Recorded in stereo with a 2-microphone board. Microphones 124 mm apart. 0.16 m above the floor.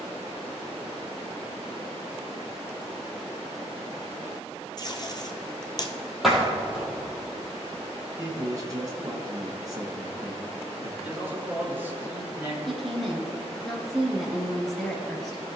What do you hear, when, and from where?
4.8 s tape being pulled: 35° left (ahead or behind), 0.9 m
6.2 s a door slam: centre (ahead or behind), 3 m
8.2 s a man speaking: 30° right (ahead or behind), 1.6 m
11.0 s a man speaking: 15° right (ahead or behind), 2.5 m
12.7 s a woman speaking: 5° left (ahead or behind), 1.9 m